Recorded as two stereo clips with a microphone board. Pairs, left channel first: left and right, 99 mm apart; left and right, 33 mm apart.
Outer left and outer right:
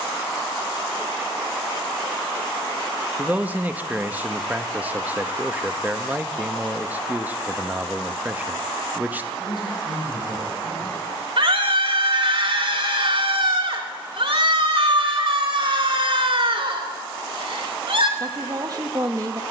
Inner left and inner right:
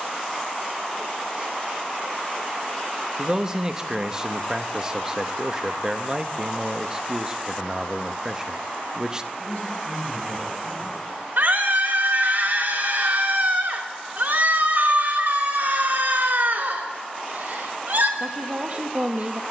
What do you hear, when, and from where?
3.2 s a man speaking: 15° right (ahead or behind), 0.6 m
9.4 s a man speaking: 50° left (ahead or behind), 6.5 m
11.4 s a scream: 65° right (ahead or behind), 2.5 m
18.2 s a woman speaking: 40° right (ahead or behind), 0.8 m